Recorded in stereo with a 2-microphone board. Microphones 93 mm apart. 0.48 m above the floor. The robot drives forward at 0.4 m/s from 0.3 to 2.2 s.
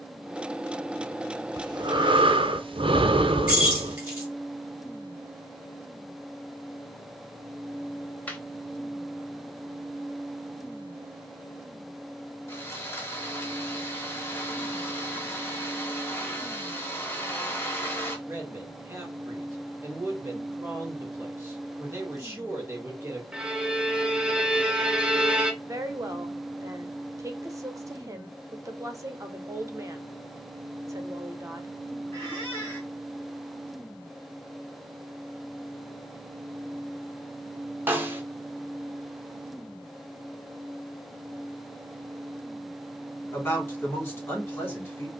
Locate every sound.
1.6 s breathing: 45° right (ahead or behind), 0.7 m; by 4.0 s 65° right (ahead or behind), 0.5 m
3.5 s keys jangling: 15° right (ahead or behind), 2.5 m
8.3 s laughter: 15° left (ahead or behind), 1.0 m
12.5 s sawing: 25° left (ahead or behind), 1.0 m
18.3 s a man speaking: 20° right (ahead or behind), 2.0 m
23.3 s a violin: 10° right (ahead or behind), 0.8 m
25.6 s a woman speaking: 35° right (ahead or behind), 0.8 m
32.1 s a squeak: 25° left (ahead or behind), 1.6 m
37.9 s a snare drum: 20° right (ahead or behind), 0.8 m
43.3 s a man speaking: 25° left (ahead or behind), 1.8 m